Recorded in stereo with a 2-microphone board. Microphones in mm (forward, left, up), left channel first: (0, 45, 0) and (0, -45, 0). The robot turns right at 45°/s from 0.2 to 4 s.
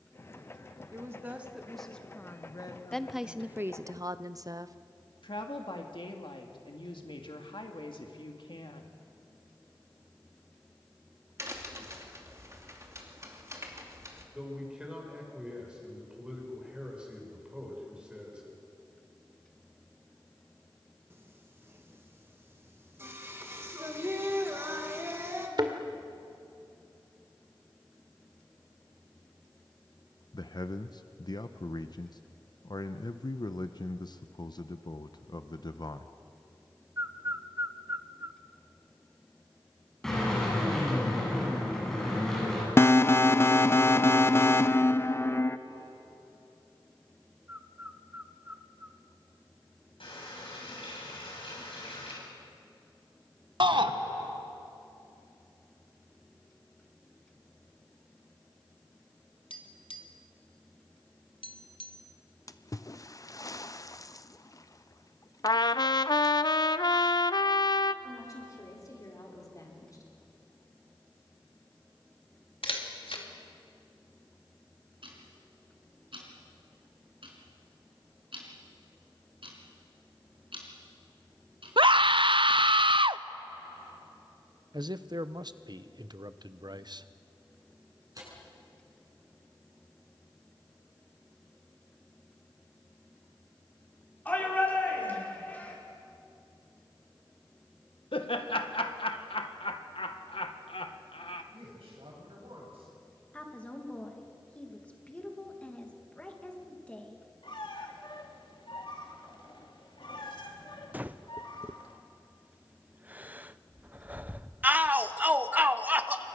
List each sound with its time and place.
0.9 s a woman speaking: 35° right, 1.8 m; by 3.6 s 85° left, 1.8 m
2.9 s a woman speaking: 175° left, 0.7 m; by 4.8 s 140° right, 0.7 m
5.2 s a woman speaking: 65° left (ahead or behind), 2.5 m
11.4 s a crack: 30° right (ahead or behind), 2.5 m
14.3 s a man speaking: 10° right (ahead or behind), 6.5 m
21.1 s singing: 25° right (ahead or behind), 2.5 m
25.6 s a thud: 50° right (ahead or behind), 2.0 m
30.3 s a man speaking: 50° left (ahead or behind), 0.9 m
37.0 s a bird: 30° right (ahead or behind), 0.8 m
40.0 s a drill: 5° left (ahead or behind), 8.5 m
42.8 s an alarm: 25° left (ahead or behind), 0.5 m
47.5 s a bird: 20° right (ahead or behind), 1.2 m
50.0 s a running tap: 80° left, 8 m
53.6 s a shout: 60° right (ahead or behind), 1.8 m
59.5 s tapping: 70° left (ahead or behind), 1.6 m
62.5 s a splash: 40° left (ahead or behind), 0.7 m
65.4 s a trumpet: 50° left (ahead or behind), 0.6 m
68.0 s a woman speaking: 40° left (ahead or behind), 5 m
72.6 s a camera shutter: 80° left, 2.5 m
75.0 s ticking: 70° right (ahead or behind), 4.5 m
81.8 s a scream: 65° right (ahead or behind), 0.6 m
84.7 s a man speaking: 50° right (ahead or behind), 0.9 m
88.2 s tearing paper: 40° right (ahead or behind), 7.5 m
94.2 s a shout: 20° left (ahead or behind), 6 m
98.1 s laughter: 80° left, 1.8 m
101.5 s a man speaking: 85° right, 8.5 m
103.3 s a woman speaking: 15° left (ahead or behind), 2.5 m
107.4 s a squeak: 65° left (ahead or behind), 3 m
110.9 s breathing: 20° right (ahead or behind), 0.5 m
114.6 s a shout: 20° right (ahead or behind), 1.1 m